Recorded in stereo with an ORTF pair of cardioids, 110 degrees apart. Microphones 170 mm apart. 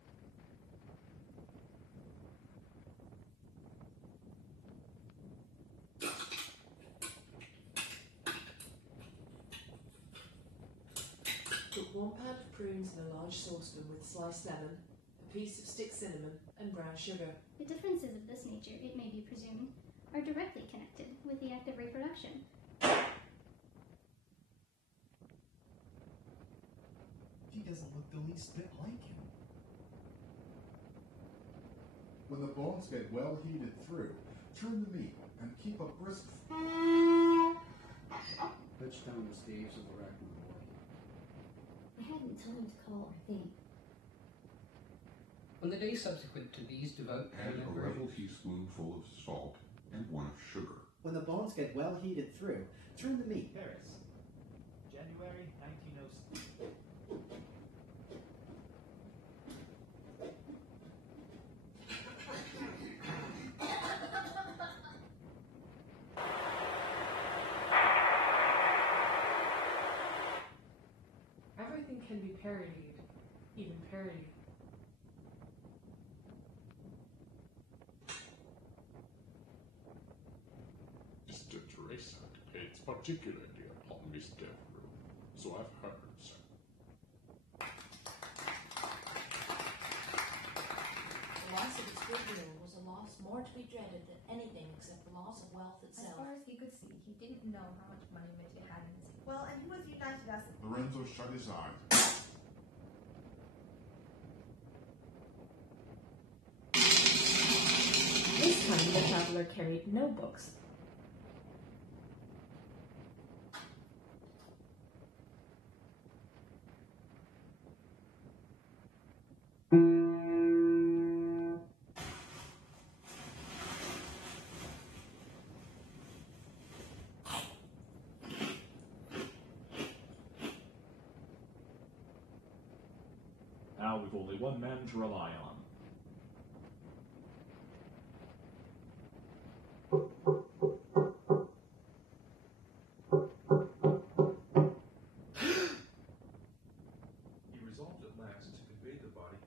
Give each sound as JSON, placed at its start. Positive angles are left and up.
{"t": 6.0, "sound": "crushing", "azimuth_deg": -30, "distance_m": 1.9}
{"t": 11.7, "sound": "a woman speaking", "azimuth_deg": -60, "distance_m": 1.5}
{"t": 17.6, "sound": "a woman speaking", "azimuth_deg": 50, "distance_m": 0.5}
{"t": 22.8, "sound": "a gunshot", "azimuth_deg": -35, "distance_m": 1.1}
{"t": 27.5, "sound": "a man speaking", "azimuth_deg": 50, "distance_m": 0.8}
{"t": 32.3, "sound": "a man speaking", "azimuth_deg": 15, "distance_m": 1.1}
{"t": 36.5, "sound": "a shout", "azimuth_deg": -40, "distance_m": 1.7}
{"t": 38.8, "sound": "a man speaking", "azimuth_deg": 10, "distance_m": 0.6}
{"t": 42.0, "sound": "a woman speaking", "azimuth_deg": 50, "distance_m": 0.7}
{"t": 45.6, "sound": "a man speaking", "azimuth_deg": 65, "distance_m": 0.8}
{"t": 47.3, "sound": "a man speaking", "azimuth_deg": -5, "distance_m": 0.6}
{"t": 51.0, "sound": "a man speaking", "azimuth_deg": -40, "distance_m": 1.2}
{"t": 53.5, "sound": "a man speaking", "azimuth_deg": -30, "distance_m": 0.6}
{"t": 56.3, "sound": "a whoosh", "azimuth_deg": -50, "distance_m": 1.4}
{"t": 61.7, "sound": "throat clearing", "azimuth_deg": -30, "distance_m": 2.0}
{"t": 63.6, "sound": "a cough", "azimuth_deg": -25, "distance_m": 1.4}
{"t": 66.2, "sound": "an explosion", "azimuth_deg": 25, "distance_m": 0.6}
{"t": 71.6, "sound": "a woman speaking", "azimuth_deg": 0, "distance_m": 1.1}
{"t": 78.0, "sound": "dripping", "azimuth_deg": -40, "distance_m": 0.8}
{"t": 81.3, "sound": "a man speaking", "azimuth_deg": 40, "distance_m": 0.6}
{"t": 87.6, "sound": "a clap", "azimuth_deg": 25, "distance_m": 0.7}
{"t": 91.4, "sound": "a woman speaking", "azimuth_deg": -40, "distance_m": 1.9}
{"t": 96.0, "sound": "a woman speaking", "azimuth_deg": 30, "distance_m": 0.9}
{"t": 99.3, "sound": "a woman speaking", "azimuth_deg": 70, "distance_m": 0.9}
{"t": 100.6, "sound": "a man speaking", "azimuth_deg": 15, "distance_m": 1.1}
{"t": 101.9, "sound": "a clap", "azimuth_deg": 25, "distance_m": 1.0}
{"t": 106.7, "sound": "frying", "azimuth_deg": -65, "distance_m": 0.8}
{"t": 108.4, "sound": "a woman speaking", "azimuth_deg": 15, "distance_m": 0.5}
{"t": 113.5, "sound": "keys jangling", "azimuth_deg": -30, "distance_m": 1.7}
{"t": 119.7, "sound": "a piano", "azimuth_deg": 20, "distance_m": 0.7}
{"t": 122.0, "sound": "tearing paper", "azimuth_deg": -5, "distance_m": 0.9}
{"t": 127.2, "sound": "chewing", "azimuth_deg": -5, "distance_m": 0.5}
{"t": 133.8, "sound": "a man speaking", "azimuth_deg": -25, "distance_m": 0.5}
{"t": 139.9, "sound": "knocking", "azimuth_deg": -45, "distance_m": 0.6}
{"t": 145.3, "sound": "a gasp", "azimuth_deg": -10, "distance_m": 0.6}
{"t": 147.5, "sound": "a man speaking", "azimuth_deg": -15, "distance_m": 1.4}